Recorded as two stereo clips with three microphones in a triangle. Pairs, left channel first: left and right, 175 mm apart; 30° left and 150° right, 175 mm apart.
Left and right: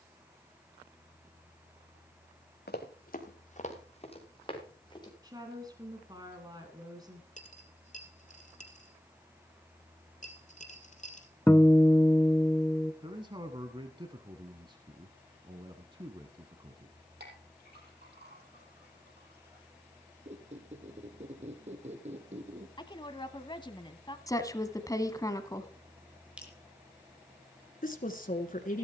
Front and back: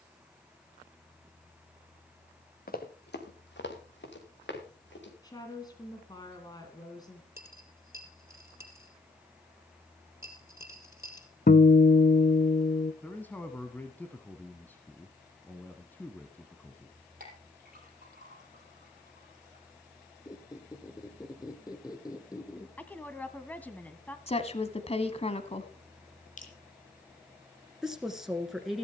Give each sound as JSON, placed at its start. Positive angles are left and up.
{"t": 2.7, "sound": "running footsteps", "azimuth_deg": 65, "distance_m": 2.5}
{"t": 5.2, "sound": "a woman speaking", "azimuth_deg": -30, "distance_m": 2.5}
{"t": 7.4, "sound": "a dropped coin", "azimuth_deg": 135, "distance_m": 2.5}
{"t": 11.5, "sound": "a guitar", "azimuth_deg": 10, "distance_m": 0.7}
{"t": 13.0, "sound": "a man speaking", "azimuth_deg": -45, "distance_m": 1.2}
{"t": 17.2, "sound": "a clink", "azimuth_deg": -115, "distance_m": 5.5}
{"t": 20.2, "sound": "a squeak", "azimuth_deg": -40, "distance_m": 1.9}
{"t": 22.8, "sound": "a woman speaking", "azimuth_deg": 100, "distance_m": 1.0}
{"t": 24.3, "sound": "a woman speaking", "azimuth_deg": 35, "distance_m": 1.2}
{"t": 26.4, "sound": "dripping", "azimuth_deg": -5, "distance_m": 3.0}
{"t": 27.8, "sound": "a woman speaking", "azimuth_deg": 120, "distance_m": 2.0}